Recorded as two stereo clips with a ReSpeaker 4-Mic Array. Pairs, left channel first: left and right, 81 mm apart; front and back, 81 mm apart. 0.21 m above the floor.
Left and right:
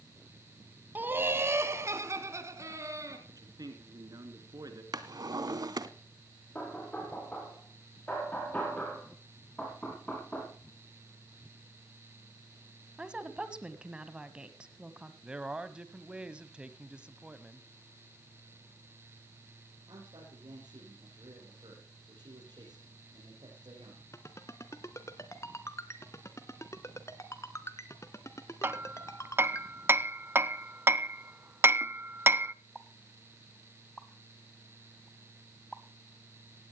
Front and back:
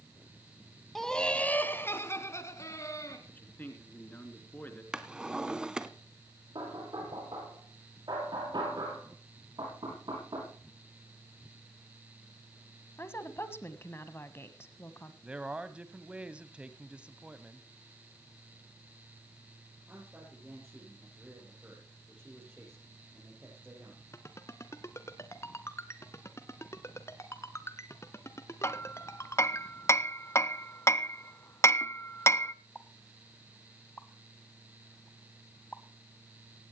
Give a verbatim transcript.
I think it's been done before this. I saw the postman come out of our gate, Lockhart. There are different ways of taking disappointment. I started one shooting at the rear of the herd, which he was chasing, and they kept straight on.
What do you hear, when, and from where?
0.9 s laughter: 85° right, 1.0 m; by 3.2 s 40° right, 2.5 m
3.3 s a man speaking: 65° right, 2.5 m
4.9 s a drawer: 105° right, 0.9 m
6.5 s knocking: 160° left, 5 m
13.0 s a woman speaking: 20° right, 1.4 m
15.2 s a man speaking: 140° right, 1.0 m
19.9 s a man speaking: 105° right, 6.5 m
24.1 s a ringtone: 45° left, 1.2 m
28.6 s hammering: 40° right, 0.6 m
32.8 s a pop: 30° left, 1.2 m